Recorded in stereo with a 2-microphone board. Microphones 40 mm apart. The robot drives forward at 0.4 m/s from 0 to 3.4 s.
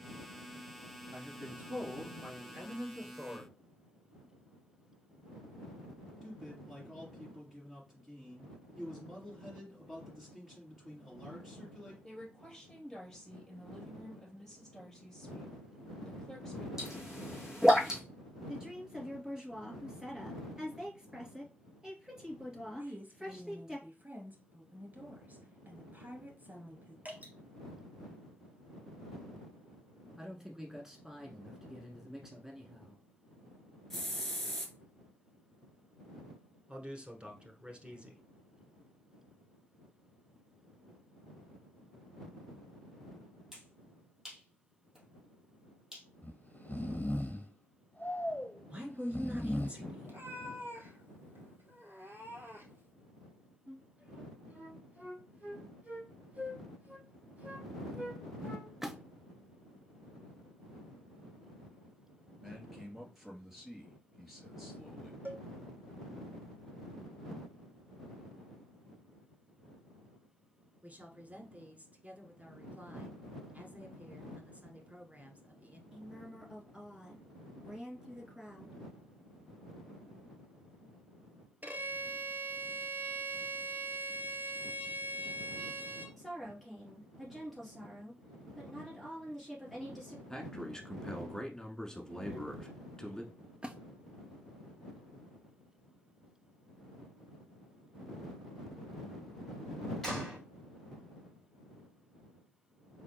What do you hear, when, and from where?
1.1 s a man speaking: 45° right (ahead or behind), 2.5 m; by 3.5 s 50° right (ahead or behind), 2 m
6.2 s a man speaking: 5° right (ahead or behind), 3 m
12.0 s a woman speaking: 5° left (ahead or behind), 3.5 m
16.8 s a pop: 15° right (ahead or behind), 2.5 m
18.5 s a woman speaking: 15° right (ahead or behind), 2 m
22.8 s a woman speaking: 50° right (ahead or behind), 2 m
27.1 s dripping: 45° right (ahead or behind), 3 m
30.2 s a man speaking: 10° right (ahead or behind), 1.2 m
33.9 s a hiss: 10° left (ahead or behind), 1.7 m
36.7 s a man speaking: 25° right (ahead or behind), 1.2 m
43.5 s a finger snap: 15° right (ahead or behind), 2.5 m
46.2 s snoring: 50° left (ahead or behind), 0.7 m
48.7 s a woman speaking: 30° right (ahead or behind), 2 m
50.0 s a cat meowing: 65° right (ahead or behind), 1.6 m
53.7 s a flute: 40° right (ahead or behind), 3.5 m
58.8 s a splash: 5° right (ahead or behind), 0.6 m
62.4 s a man speaking: 5° right (ahead or behind), 2 m
65.2 s a cowbell: 55° right (ahead or behind), 1.3 m
70.8 s a woman speaking: 40° right (ahead or behind), 1.4 m
75.9 s a woman speaking: 15° right (ahead or behind), 2 m
81.6 s a violin: 45° right (ahead or behind), 0.8 m
86.2 s a woman speaking: centre (ahead or behind), 3 m
90.3 s a man speaking: 15° left (ahead or behind), 1.1 m
92.2 s tearing paper: 15° right (ahead or behind), 1.9 m
93.6 s a splash: 25° right (ahead or behind), 0.5 m
100.0 s a clap: centre (ahead or behind), 4 m